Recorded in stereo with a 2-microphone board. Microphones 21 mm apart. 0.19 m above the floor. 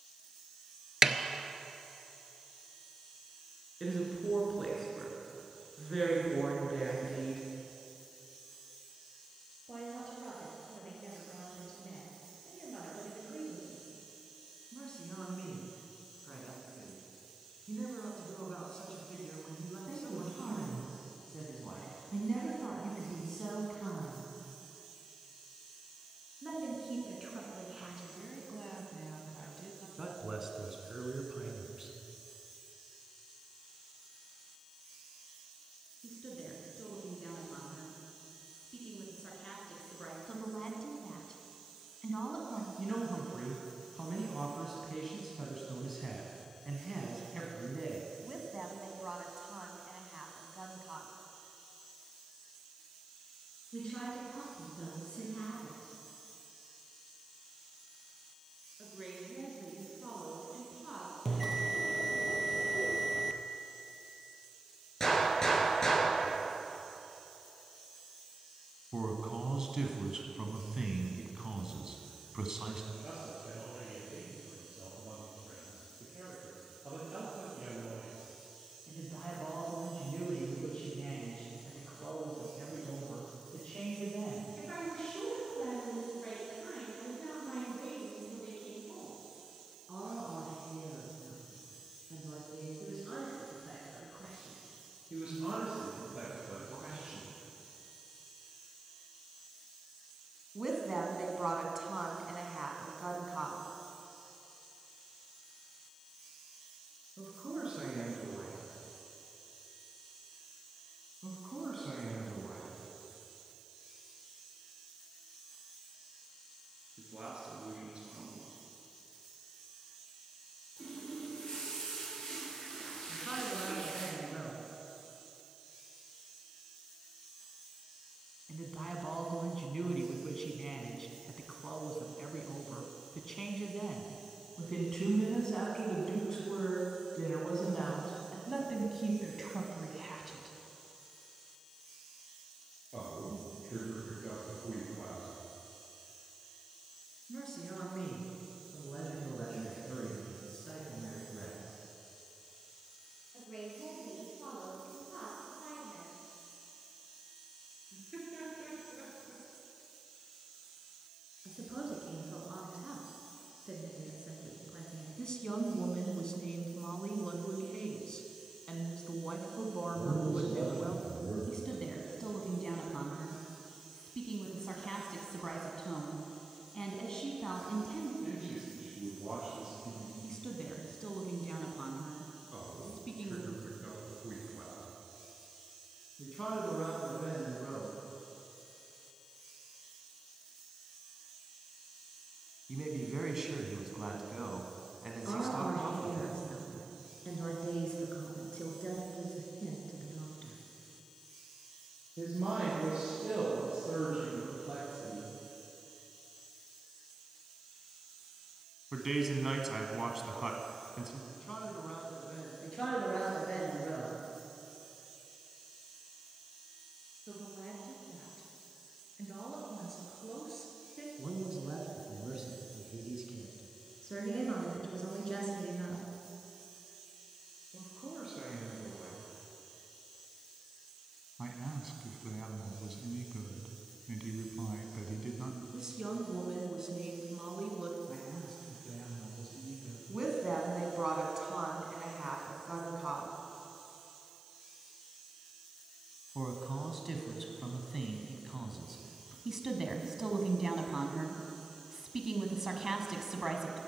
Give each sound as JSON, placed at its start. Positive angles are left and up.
{"t": 1.0, "sound": "a snare drum", "side_deg": -25, "distance_m": 0.6}
{"t": 3.8, "sound": "a woman speaking", "side_deg": 10, "distance_m": 3.0}
{"t": 9.7, "sound": "a woman speaking", "side_deg": 40, "distance_m": 4.0}
{"t": 14.7, "sound": "a man speaking", "side_deg": 45, "distance_m": 2.0}
{"t": 19.9, "sound": "a man speaking", "side_deg": 25, "distance_m": 1.5}
{"t": 26.4, "sound": "a woman speaking", "side_deg": -15, "distance_m": 2.5}
{"t": 27.8, "sound": "a woman speaking", "side_deg": 25, "distance_m": 1.7}
{"t": 30.0, "sound": "a man speaking", "side_deg": -15, "distance_m": 1.3}
{"t": 36.0, "sound": "a woman speaking", "side_deg": 50, "distance_m": 2.5}
{"t": 40.3, "sound": "a woman speaking", "side_deg": 35, "distance_m": 1.5}
{"t": 42.8, "sound": "a man speaking", "side_deg": 5, "distance_m": 1.2}
{"t": 48.2, "sound": "a woman speaking", "side_deg": -25, "distance_m": 1.2}
{"t": 53.7, "sound": "a woman speaking", "side_deg": 55, "distance_m": 2.5}
{"t": 58.8, "sound": "a woman speaking", "side_deg": -15, "distance_m": 2.5}
{"t": 61.2, "sound": "a bell", "side_deg": 0, "distance_m": 0.7}
{"t": 65.0, "sound": "a gunshot", "side_deg": 30, "distance_m": 3.0}
{"t": 68.9, "sound": "a man speaking", "side_deg": -30, "distance_m": 1.2}
{"t": 72.9, "sound": "a man speaking", "side_deg": -70, "distance_m": 3.0}
{"t": 78.9, "sound": "a man speaking", "side_deg": 60, "distance_m": 4.5}
{"t": 84.6, "sound": "a woman speaking", "side_deg": 30, "distance_m": 3.5}
{"t": 89.9, "sound": "a woman speaking", "side_deg": -55, "distance_m": 2.0}
{"t": 92.8, "sound": "a man speaking", "side_deg": 5, "distance_m": 2.5}
{"t": 95.1, "sound": "a man speaking", "side_deg": -55, "distance_m": 3.5}
{"t": 100.5, "sound": "a woman speaking", "side_deg": -15, "distance_m": 1.5}
{"t": 107.2, "sound": "a man speaking", "side_deg": -45, "distance_m": 2.5}
{"t": 111.2, "sound": "a man speaking", "side_deg": 5, "distance_m": 1.5}
{"t": 117.0, "sound": "a man speaking", "side_deg": -55, "distance_m": 2.5}
{"t": 120.8, "sound": "a running tap", "side_deg": 45, "distance_m": 3.5}
{"t": 123.1, "sound": "a man speaking", "side_deg": 10, "distance_m": 2.0}
{"t": 128.5, "sound": "a man speaking", "side_deg": 15, "distance_m": 1.3}
{"t": 134.6, "sound": "a woman speaking", "side_deg": 30, "distance_m": 1.9}
{"t": 138.5, "sound": "a woman speaking", "side_deg": 0, "distance_m": 1.4}
{"t": 142.9, "sound": "a man speaking", "side_deg": 15, "distance_m": 3.5}
{"t": 147.3, "sound": "a man speaking", "side_deg": 25, "distance_m": 2.5}
{"t": 148.7, "sound": "a man speaking", "side_deg": 35, "distance_m": 2.5}
{"t": 153.3, "sound": "a woman speaking", "side_deg": 35, "distance_m": 4.5}
{"t": 157.9, "sound": "laughter", "side_deg": 0, "distance_m": 3.0}
{"t": 161.4, "sound": "a woman speaking", "side_deg": -60, "distance_m": 2.5}
{"t": 165.2, "sound": "a woman speaking", "side_deg": 40, "distance_m": 1.3}
{"t": 169.9, "sound": "a man speaking", "side_deg": -55, "distance_m": 4.5}
{"t": 171.5, "sound": "a woman speaking", "side_deg": 35, "distance_m": 1.3}
{"t": 178.2, "sound": "a man speaking", "side_deg": -25, "distance_m": 4.0}
{"t": 180.2, "sound": "a woman speaking", "side_deg": 35, "distance_m": 1.5}
{"t": 182.5, "sound": "a man speaking", "side_deg": -45, "distance_m": 3.0}
{"t": 186.2, "sound": "a man speaking", "side_deg": 35, "distance_m": 1.6}
{"t": 192.7, "sound": "a man speaking", "side_deg": -20, "distance_m": 1.4}
{"t": 195.2, "sound": "a woman speaking", "side_deg": 60, "distance_m": 2.5}
{"t": 202.2, "sound": "a woman speaking", "side_deg": -65, "distance_m": 3.5}
{"t": 208.9, "sound": "a man speaking", "side_deg": -15, "distance_m": 1.2}
{"t": 211.3, "sound": "a man speaking", "side_deg": 40, "distance_m": 1.7}
{"t": 212.6, "sound": "a man speaking", "side_deg": 65, "distance_m": 3.5}
{"t": 217.3, "sound": "a woman speaking", "side_deg": 10, "distance_m": 2.5}
{"t": 221.2, "sound": "a man speaking", "side_deg": -30, "distance_m": 1.6}
{"t": 224.0, "sound": "a woman speaking", "side_deg": 45, "distance_m": 2.0}
{"t": 227.7, "sound": "a man speaking", "side_deg": -25, "distance_m": 3.0}
{"t": 231.4, "sound": "a man speaking", "side_deg": -10, "distance_m": 1.1}
{"t": 235.7, "sound": "a woman speaking", "side_deg": -30, "distance_m": 1.7}
{"t": 238.1, "sound": "a man speaking", "side_deg": 15, "distance_m": 2.5}
{"t": 240.1, "sound": "a woman speaking", "side_deg": -25, "distance_m": 1.8}
{"t": 246.3, "sound": "a man speaking", "side_deg": -5, "distance_m": 1.0}
{"t": 249.4, "sound": "a woman speaking", "side_deg": -20, "distance_m": 1.1}